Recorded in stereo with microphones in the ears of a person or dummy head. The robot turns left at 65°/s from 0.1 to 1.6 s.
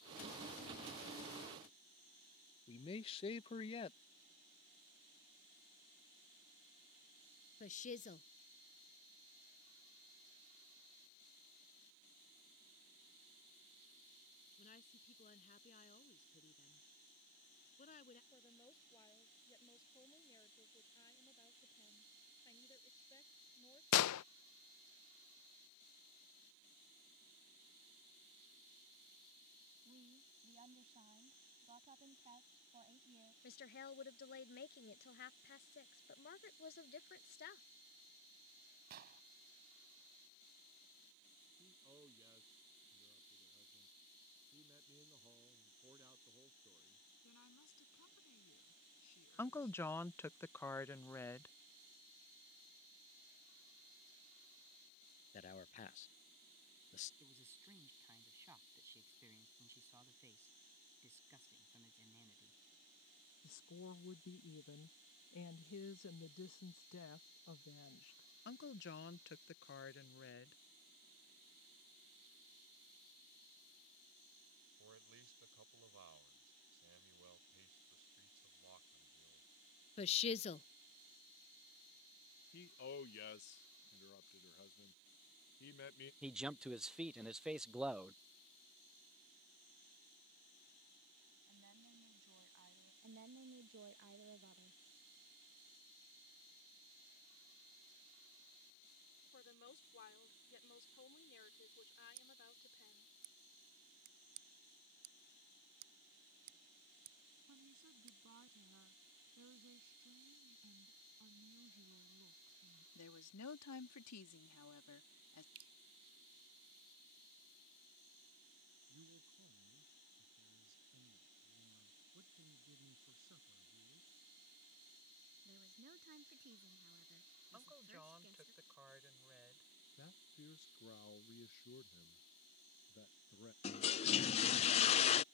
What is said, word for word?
We may save her yet. For shizzle. When I see people unhappy, I always pity them. What I would for the most wild, yet most homely narrative which I am about to pen, I neither expect nor. We, the undersigned, brought up in tests for eight years. Mister Hale would have delayed making it till half past six, but Margaret was of different stuff. Oh, yes, interrupted her husband. He met me in the hall and poured out the whole story. Then I must accompany you, she urged. Uncle John took the card and read. That hour passed. The st- it was a strange kind of shock that she experienced when she saw the face, disgusting from its inanity. The score would be even, and his and the Disson's death avenged. Uncle John took the card and read. For at least a couple of hours, Samuel paced the streets of Lockmanville. For shizzle. He, oh yes, interrupted her husband. He met me. He jumped to his feet and his face glowed. And then they made joy either. And then they made joy either of other. For the most wild, yet most homely narrative which I am about to pen. When he said goodbye to her, there was a strange and unusual look. There was no time for teasing, however. As you will call me if there is any warm. What can you give me for supper, Julie? There was no time for teasing, however. Uncle John took the card and read. That fierce growl reassured him. That threat.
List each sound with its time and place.
2.7 s a man speaking: 30° left (ahead or behind)
7.6 s a woman speaking: 35° left (ahead or behind)
14.6 s a woman speaking: 40° left (ahead or behind)
18.3 s a woman speaking: 20° left (ahead or behind)
23.9 s an explosion: 80° left
29.9 s a woman speaking: 35° right (ahead or behind)
33.4 s a woman speaking: 50° left (ahead or behind)
38.9 s an explosion: 50° right (ahead or behind)
41.6 s a man speaking: 15° right (ahead or behind)
47.2 s a woman speaking: 85° left
49.4 s a woman speaking: 10° left (ahead or behind)
55.3 s a man speaking: 40° left (ahead or behind)
57.2 s a man speaking: 15° right (ahead or behind)
63.4 s a woman speaking: 65° left (ahead or behind)
68.5 s a woman speaking: 50° left (ahead or behind)
74.8 s a man speaking: 70° right (ahead or behind)
80.0 s a woman speaking: 35° left (ahead or behind)
82.5 s a man speaking: 50° left (ahead or behind)
86.2 s a man speaking: 5° right (ahead or behind)
91.5 s a woman speaking: 65° right (ahead or behind)
93.0 s a woman speaking: 55° right (ahead or behind)
99.3 s a woman speaking: 60° left (ahead or behind)
102.2 s scissors: 75° right (ahead or behind)
107.5 s a woman speaking: 60° right (ahead or behind)
113.0 s a woman speaking: 80° left
115.5 s dripping: 30° right (ahead or behind)
118.9 s a man speaking: 90° right
125.5 s a woman speaking: 50° right (ahead or behind)
127.5 s a woman speaking: 5° right (ahead or behind)
130.0 s a man speaking: 55° left (ahead or behind)
133.6 s a toilet flushing: 30° left (ahead or behind)